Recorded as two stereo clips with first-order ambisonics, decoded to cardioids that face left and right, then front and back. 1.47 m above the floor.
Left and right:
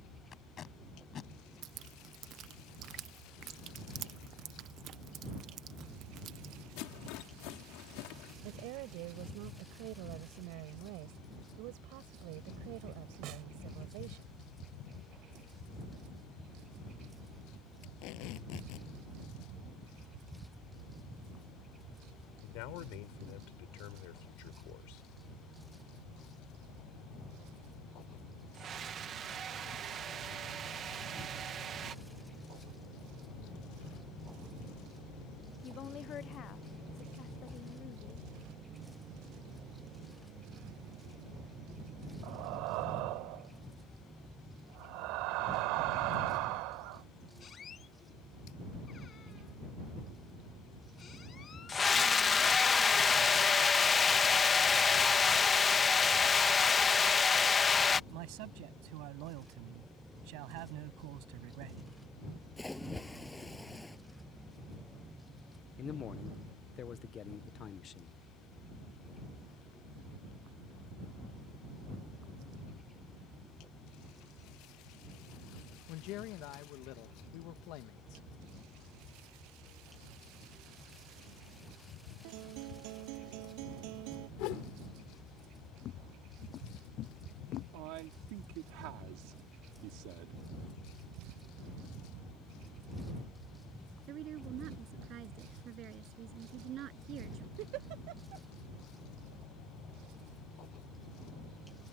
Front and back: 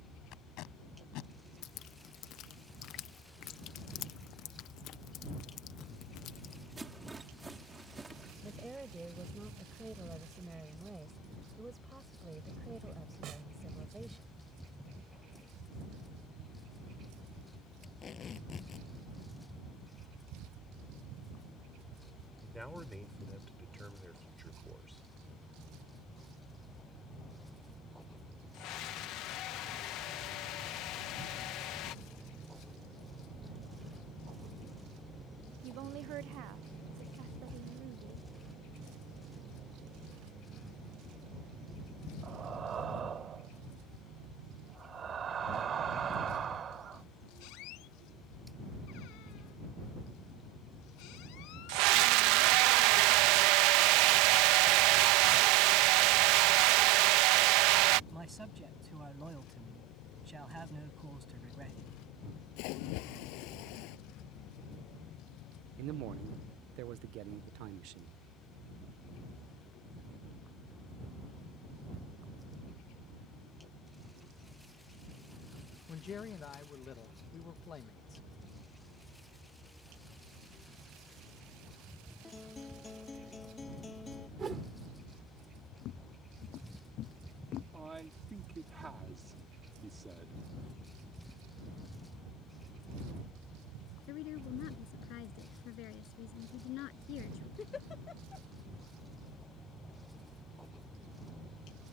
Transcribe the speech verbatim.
If Eridu was not the cradle of the Sumerian race, it was possibly the cradle of Sumerian civilization. Now remained for them to determine their future course. You've only heard half, said Caspar rudely. My subjects who are loyal to me shall have no cause to regret it. In the morning, there was the getting of the time machine. When Jerry and I were little, we were playmates. I think it has, he said. The reader will not be surprised if, for various reasons, he did not hear George.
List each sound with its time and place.
0.3 s tape being pulled: 30° left
1.6 s dripping: 40° right
6.8 s a rattle: 105° left
8.4 s a woman speaking: 100° right
13.2 s a snare drum: 130° right
17.8 s tape being pulled: 65° left
22.4 s a man speaking: 90° left
28.5 s a scream: 30° right
35.6 s a woman speaking: 145° left
42.2 s breathing: 115° right
47.4 s a squeak: 25° left
51.7 s a scream: 160° left
58.1 s a man speaking: 100° right
62.6 s a splash: 5° left
65.8 s a man speaking: 150° left
75.9 s a man speaking: 65° left
82.2 s a guitar: 80° right
84.4 s a whoosh: 115° left
85.7 s footsteps: 40° left; by 87.6 s 50° left
87.7 s a man speaking: 105° right
94.1 s a woman speaking: 40° right
97.6 s a giggle: 70° right